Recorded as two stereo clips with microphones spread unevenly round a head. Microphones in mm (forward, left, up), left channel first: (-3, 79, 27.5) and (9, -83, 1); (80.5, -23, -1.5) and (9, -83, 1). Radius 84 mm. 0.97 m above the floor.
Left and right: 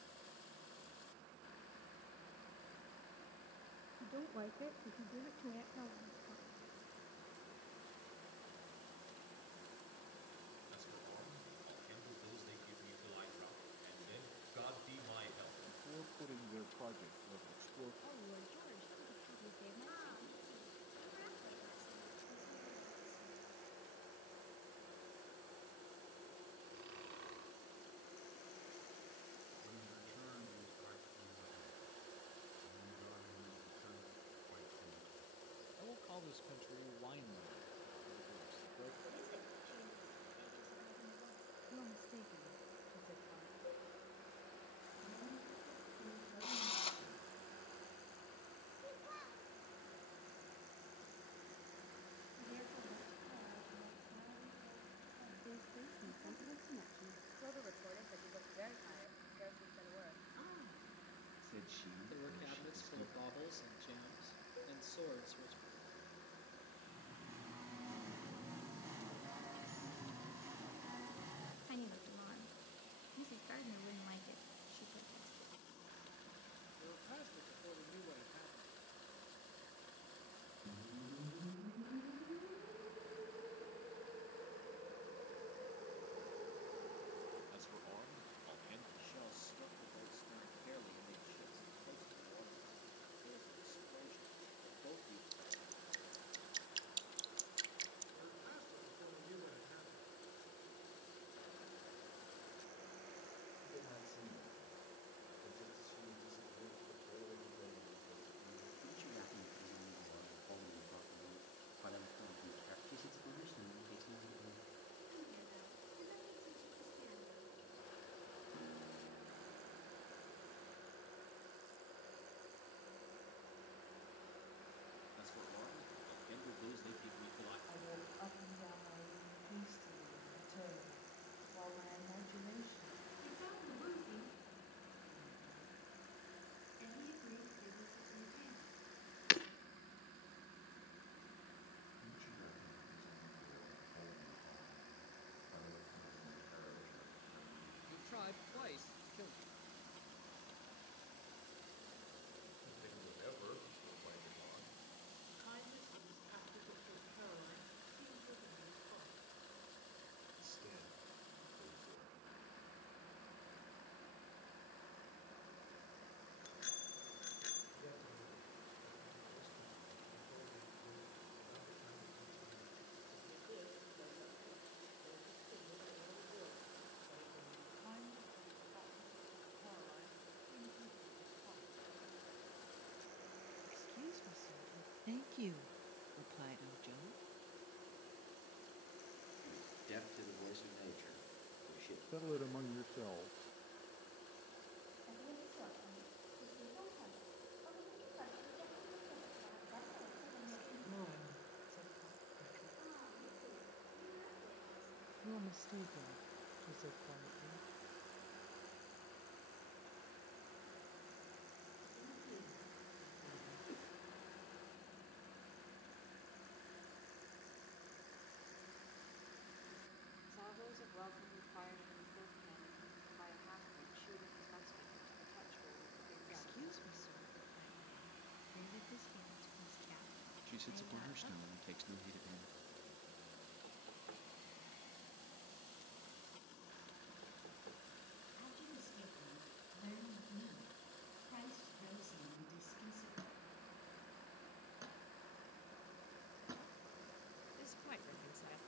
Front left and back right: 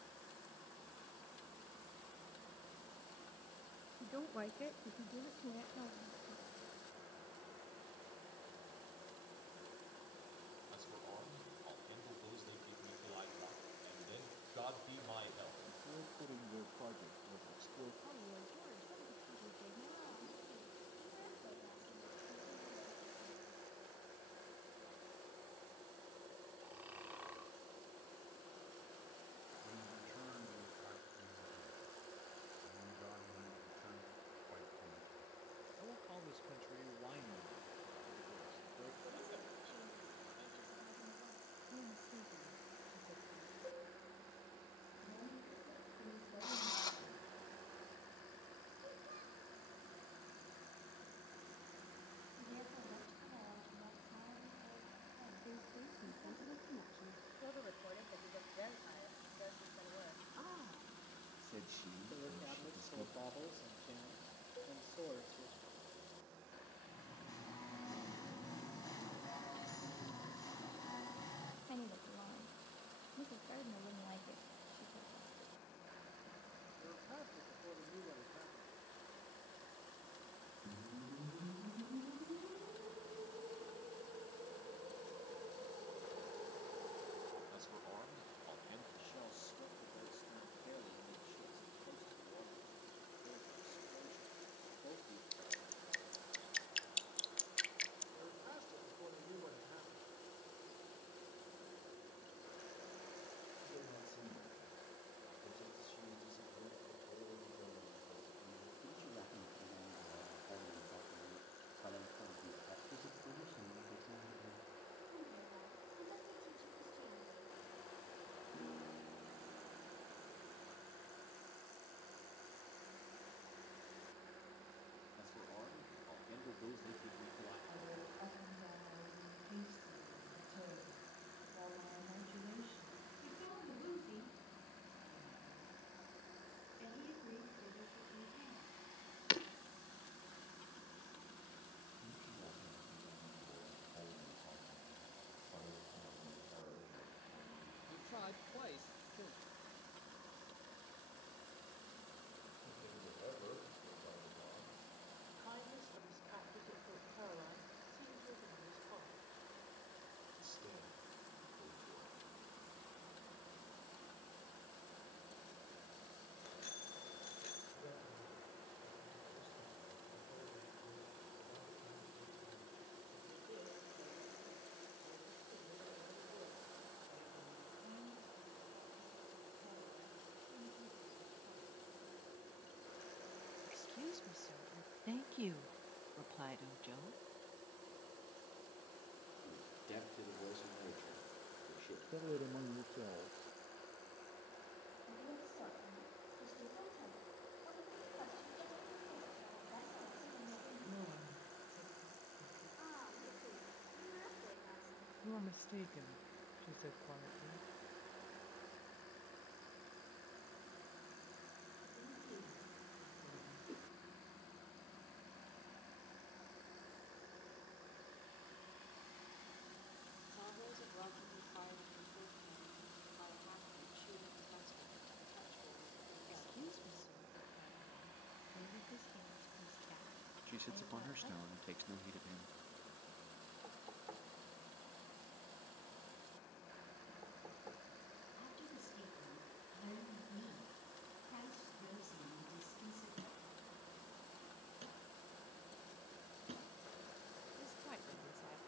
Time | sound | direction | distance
4.0 | a woman speaking | 85° right | 0.9 m
10.7 | a man speaking | 110° right | 5 m
15.7 | a man speaking | 145° right | 0.9 m
18.0 | a woman speaking | 140° left | 0.9 m
19.9 | a woman speaking | 100° left | 4.5 m
26.6 | snoring | 70° right | 2.5 m
29.6 | a man speaking | 80° right | 4 m
35.8 | a man speaking | 140° left | 0.8 m
39.0 | a woman speaking | 130° right | 4.5 m
41.7 | a woman speaking | straight behind | 1.5 m
43.6 | a cowbell | 115° left | 7.5 m
45.0 | a woman speaking | 50° left | 10 m
46.4 | a drill | 45° left | 1.0 m
48.8 | a child speaking | 175° right | 3.5 m
52.4 | a woman speaking | 130° right | 5 m
55.5 | a woman speaking | 15° left | 1.2 m
57.4 | a woman speaking | 5° right | 1.3 m
60.4 | a man speaking | 85° right | 1.5 m
62.1 | a man speaking | 115° left | 2 m
64.6 | a cowbell | 90° left | 1.0 m
66.9 | singing | 10° right | 3.5 m
71.6 | a woman speaking | 90° left | 1.4 m
76.8 | a man speaking | 140° left | 1.9 m
80.7 | a whoosh | 130° right | 6.5 m
87.5 | a man speaking | 110° right | 0.9 m
89.0 | a man speaking | 55° left | 1.9 m
95.3 | dripping | 30° right | 0.6 m
98.2 | a man speaking | 95° right | 3.5 m
103.7 | a man speaking | 25° left | 4.5 m
108.8 | a man speaking | 105° left | 2.5 m
112.9 | a man speaking | 145° left | 2.5 m
115.1 | a woman speaking | 115° right | 4 m
118.5 | a guitar | 100° left | 7.5 m
125.2 | a man speaking | 105° left | 2 m
127.7 | a woman speaking | 165° left | 5.5 m
133.2 | a woman speaking | 70° left | 8 m
139.3 | breaking glass | 85° left | 0.9 m
142.0 | a man speaking | 105° left | 7.5 m
147.9 | a man speaking | 60° left | 0.8 m
152.6 | a man speaking | 80° left | 4 m
155.3 | a woman speaking | 100° right | 4 m
160.4 | a man speaking | 120° right | 3.5 m
166.4 | a bicycle bell | 80° left | 2.5 m
167.7 | a man speaking | 70° left | 4 m
173.3 | a man speaking | 145° right | 4.5 m
177.7 | a woman speaking | 165° right | 6 m
183.7 | a woman speaking | 50° right | 0.6 m
185.1 | a woman speaking | 65° right | 0.6 m
189.4 | a man speaking | 70° left | 2.5 m
192.1 | a man speaking | straight behind | 0.6 m
195.1 | a woman speaking | straight ahead | 7.5 m
200.4 | a woman speaking | 175° left | 3.5 m
202.8 | a woman speaking | 35° right | 4 m
205.2 | a woman speaking | 30° right | 0.8 m
212.0 | a woman speaking | 65° left | 4 m
213.7 | a whoosh | 135° left | 2 m
220.3 | a woman speaking | 15° left | 3 m
226.2 | a woman speaking | 65° left | 1.1 m
230.5 | a man speaking | 70° right | 0.9 m
233.6 | knocking | 90° right | 1.8 m
238.4 | a woman speaking | 45° left | 7.5 m
243.2 | a thud | 160° right | 4 m
247.6 | a woman speaking | 130° left | 0.9 m